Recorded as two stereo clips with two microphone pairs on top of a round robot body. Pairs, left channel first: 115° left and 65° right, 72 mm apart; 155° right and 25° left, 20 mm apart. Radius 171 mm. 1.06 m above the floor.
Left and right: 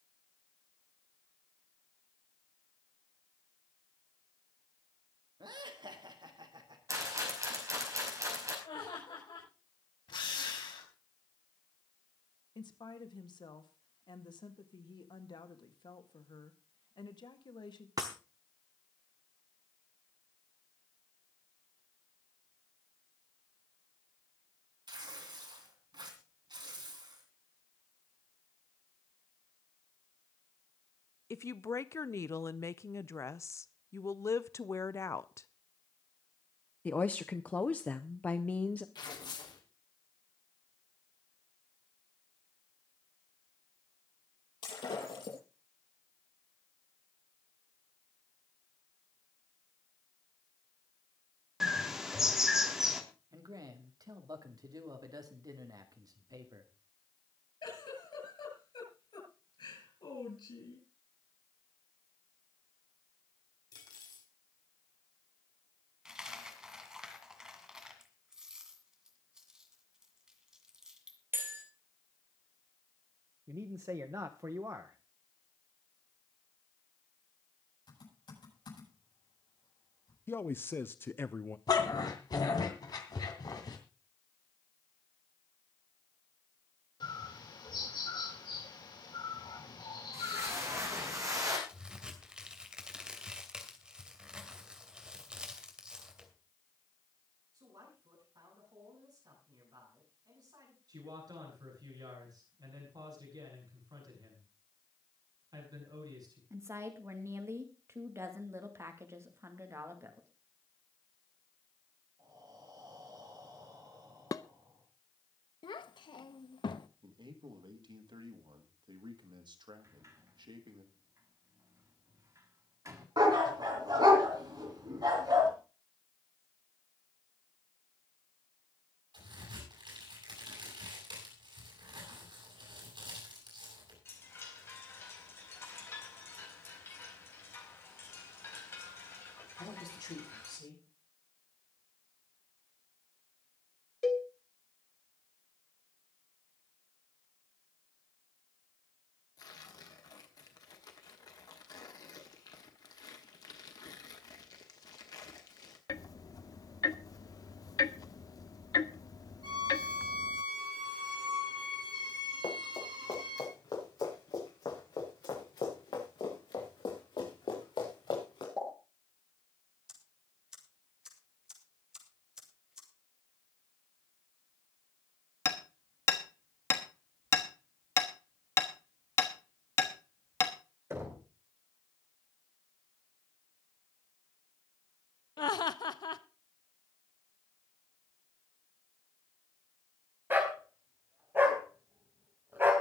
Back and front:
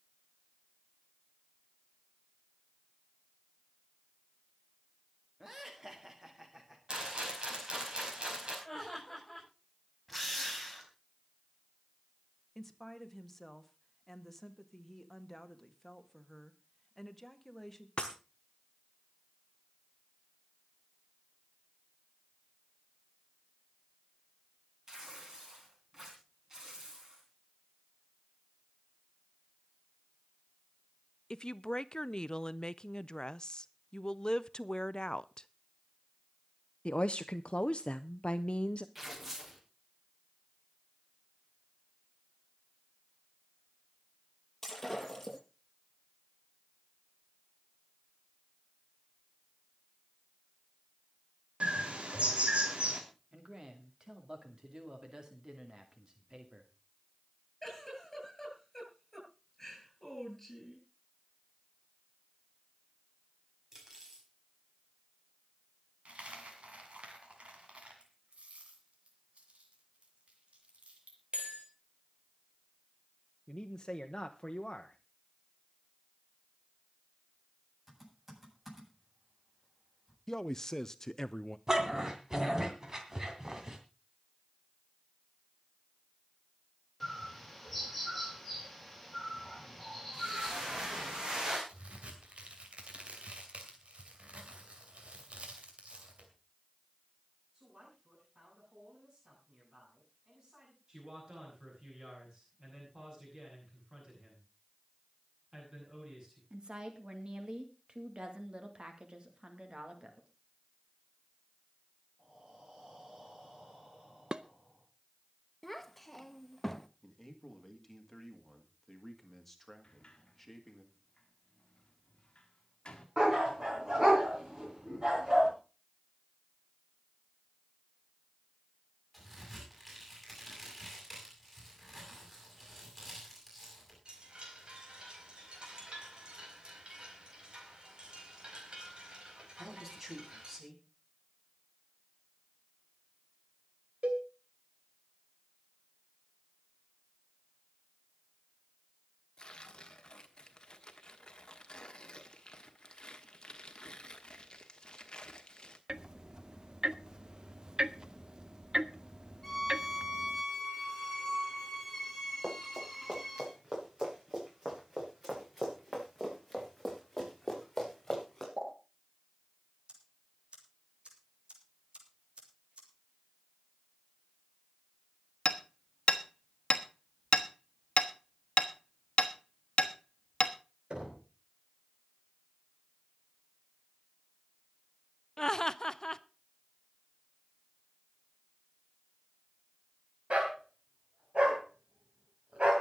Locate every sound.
5.4 s laughter: 45° right, 2 m
6.9 s a rattle: 20° right, 5 m
8.7 s laughter: 130° left, 6 m
10.1 s a drill: 110° left, 4 m
12.6 s a woman speaking: 125° left, 1.8 m
18.0 s breaking glass: 110° right, 0.8 m
24.9 s tearing paper: 40° right, 2.5 m
31.3 s a woman speaking: 160° left, 0.6 m
36.9 s a woman speaking: 175° right, 0.7 m
39.0 s tearing paper: 100° left, 3.5 m
44.6 s breaking glass: 130° left, 9 m
51.6 s a bird: 20° left, 3 m
53.3 s a man speaking: 30° right, 2.5 m
57.6 s a giggle: 130° left, 9.5 m
63.7 s cutlery clinking: 90° left, 4.5 m
66.0 s a dropped coin: 15° left, 1.8 m
71.3 s a bell: straight ahead, 3 m
73.5 s a man speaking: 105° right, 1.1 m
77.9 s typing on a keyboard: 100° left, 8 m
80.3 s a man speaking: 150° left, 0.7 m
81.7 s a dog barking: 85° left, 2.5 m
87.0 s a bird: 115° left, 7 m
90.1 s footsteps: 15° right, 6 m; by 91.6 s 25° right, 4.5 m
91.7 s a crack: 15° left, 2.5 m
97.5 s a man speaking: 35° right, 9 m
100.9 s a man speaking: 35° right, 9.5 m
106.5 s a woman speaking: 10° right, 2.5 m
112.2 s breathing: 30° right, 4.5 m
114.3 s dishes clattering: 75° left, 0.7 m
115.6 s a child speaking: 120° left, 1.1 m
117.0 s a man speaking: 75° right, 2 m
119.8 s a sliding door: 115° right, 1.4 m
123.2 s a dog barking: 35° right, 3.5 m
129.1 s a crack: 55° right, 7.5 m
134.1 s a chime: 60° left, 4.5 m
139.6 s a man speaking: 95° left, 8 m
144.0 s a cowbell: 30° left, 0.6 m
149.4 s tearing paper: 160° left, 1.3 m
155.9 s ticking: 75° left, 0.7 m
159.4 s a violin: 75° right, 5 m
162.4 s running footsteps: 80° left, 8.5 m; by 168.5 s 135° left, 5.5 m
168.6 s a pop: 15° left, 5.5 m
169.9 s ticking: 15° left, 4.5 m
175.4 s hammering: 175° left, 1.3 m
180.9 s knocking: 10° right, 4 m
185.4 s laughter: 145° left, 0.8 m
190.3 s a dog barking: straight ahead, 3.5 m